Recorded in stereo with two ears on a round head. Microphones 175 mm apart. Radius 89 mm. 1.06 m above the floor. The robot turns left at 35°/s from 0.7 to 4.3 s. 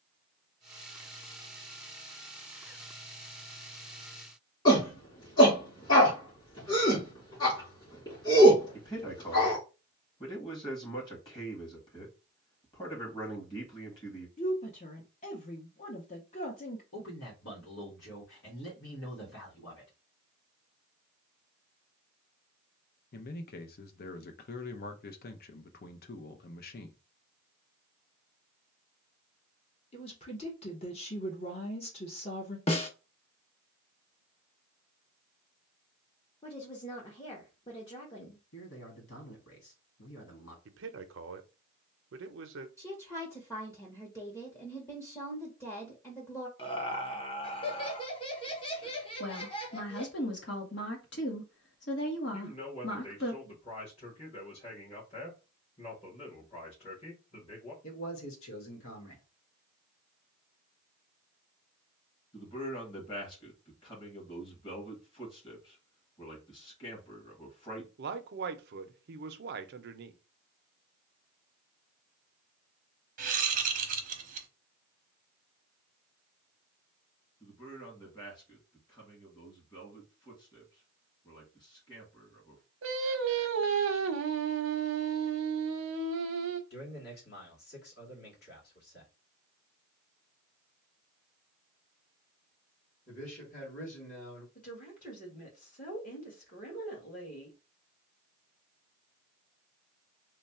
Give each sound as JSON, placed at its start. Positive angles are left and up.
{"t": 4.7, "sound": "a shout", "side_deg": 20, "distance_m": 1.9}
{"t": 8.7, "sound": "a man speaking", "side_deg": 25, "distance_m": 1.7}
{"t": 14.4, "sound": "a woman speaking", "side_deg": 35, "distance_m": 0.8}
{"t": 16.9, "sound": "a man speaking", "side_deg": 65, "distance_m": 1.6}
{"t": 23.1, "sound": "a man speaking", "side_deg": 50, "distance_m": 0.5}
{"t": 29.9, "sound": "a woman speaking", "side_deg": 30, "distance_m": 1.1}
{"t": 32.7, "sound": "a snare drum", "side_deg": 30, "distance_m": 0.6}
{"t": 36.4, "sound": "a woman speaking", "side_deg": 25, "distance_m": 1.0}
{"t": 38.5, "sound": "a man speaking", "side_deg": 85, "distance_m": 1.6}
{"t": 40.6, "sound": "a man speaking", "side_deg": -70, "distance_m": 0.6}
{"t": 42.8, "sound": "a woman speaking", "side_deg": 15, "distance_m": 1.0}
{"t": 46.6, "sound": "laughter", "side_deg": 25, "distance_m": 1.1}
{"t": 49.2, "sound": "a woman speaking", "side_deg": 55, "distance_m": 1.4}
{"t": 52.3, "sound": "a man speaking", "side_deg": 30, "distance_m": 1.4}
{"t": 57.8, "sound": "a man speaking", "side_deg": 70, "distance_m": 1.5}
{"t": 62.3, "sound": "a man speaking", "side_deg": 25, "distance_m": 1.8}
{"t": 68.0, "sound": "a man speaking", "side_deg": -55, "distance_m": 0.6}
{"t": 73.2, "sound": "a whoosh", "side_deg": -40, "distance_m": 0.8}
{"t": 77.4, "sound": "a man speaking", "side_deg": 20, "distance_m": 1.9}
{"t": 82.8, "sound": "singing", "side_deg": -70, "distance_m": 0.7}
{"t": 86.7, "sound": "a man speaking", "side_deg": 50, "distance_m": 2.0}
{"t": 93.1, "sound": "a man speaking", "side_deg": 40, "distance_m": 1.8}
{"t": 94.5, "sound": "a woman speaking", "side_deg": 40, "distance_m": 1.7}